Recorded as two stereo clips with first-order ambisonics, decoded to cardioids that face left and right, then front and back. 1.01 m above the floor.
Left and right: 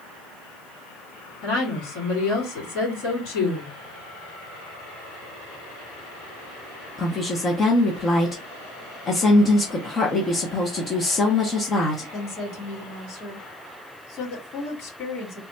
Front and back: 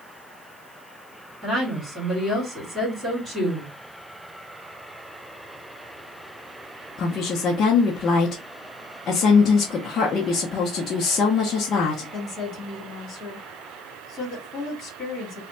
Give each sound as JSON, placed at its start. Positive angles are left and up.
{"t": 1.4, "sound": "a woman speaking", "azimuth_deg": 90, "distance_m": 2.0}
{"t": 7.0, "sound": "a woman speaking", "azimuth_deg": 35, "distance_m": 0.6}
{"t": 12.1, "sound": "a woman speaking", "azimuth_deg": 50, "distance_m": 1.8}